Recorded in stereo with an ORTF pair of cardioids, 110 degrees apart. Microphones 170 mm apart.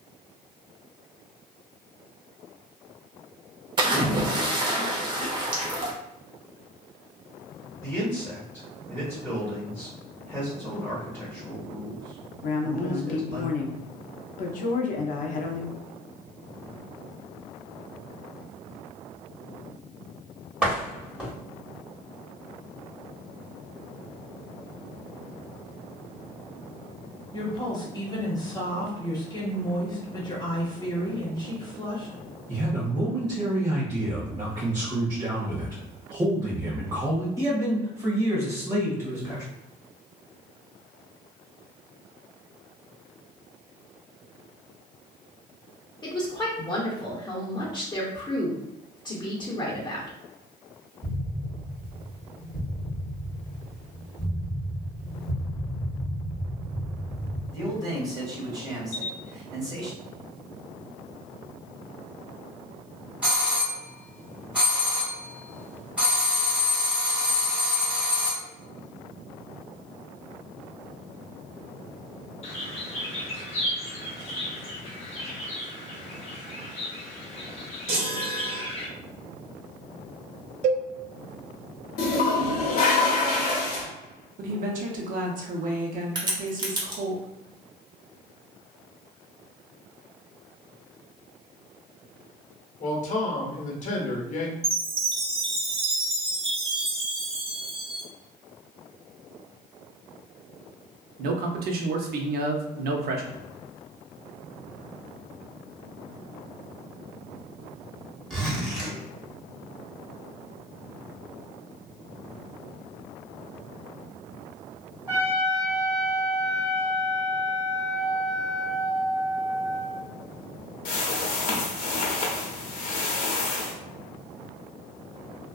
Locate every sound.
3.8 s a splash: 30° right, 0.8 m
7.8 s a man speaking: straight ahead, 1.3 m
12.4 s a woman speaking: 50° left, 0.6 m
20.6 s a door slam: 5° right, 1.4 m
27.3 s a woman speaking: 25° left, 1.3 m
32.5 s a man speaking: 25° right, 0.9 m
37.4 s a man speaking: 15° right, 1.6 m
46.0 s a woman speaking: 25° left, 1.0 m
51.0 s an explosion: 5° right, 1.4 m
57.5 s a man speaking: 20° right, 1.5 m
58.9 s a camera shutter: 55° left, 0.5 m
63.2 s a doorbell: 10° right, 1.5 m
72.4 s a bird: 40° left, 1.1 m
77.9 s a chime: 65° right, 1.1 m
80.6 s a cowbell: 45° right, 0.5 m
82.0 s a toilet flushing: 60° left, 1.0 m
84.4 s a woman speaking: 55° right, 0.8 m
86.2 s a crack: 25° right, 1.0 m
92.8 s a man speaking: 45° left, 1.1 m
94.6 s a chime: 35° right, 0.7 m
101.2 s a man speaking: 70° right, 0.7 m
108.3 s a zipper: straight ahead, 1.3 m
115.1 s a trumpet: 15° right, 1.7 m
120.8 s a whoosh: 55° left, 1.0 m